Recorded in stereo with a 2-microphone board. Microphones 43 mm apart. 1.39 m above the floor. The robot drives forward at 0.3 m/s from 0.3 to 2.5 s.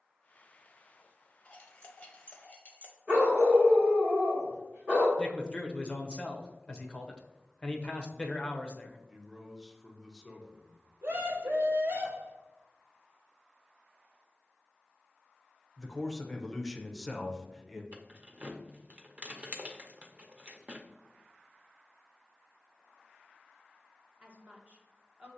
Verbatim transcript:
Dick withdrew to his own cell, as he called it, and he passed bitter hours there. He rose from the sofa. The course of evolution itself, it... As much. Oh,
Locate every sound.
1.4 s cutlery clinking: 30° left (ahead or behind), 0.7 m; by 3.0 s 25° left (ahead or behind), 0.8 m
3.1 s a dog barking: 30° right (ahead or behind), 1.8 m
5.2 s a man speaking: 20° left (ahead or behind), 0.6 m
9.1 s a man speaking: 10° right (ahead or behind), 0.7 m
11.0 s a scream: 60° right (ahead or behind), 1.0 m
15.8 s a man speaking: 10° left (ahead or behind), 0.7 m
17.9 s keys jangling: 30° right (ahead or behind), 0.5 m
24.2 s a woman speaking: 25° right (ahead or behind), 1.1 m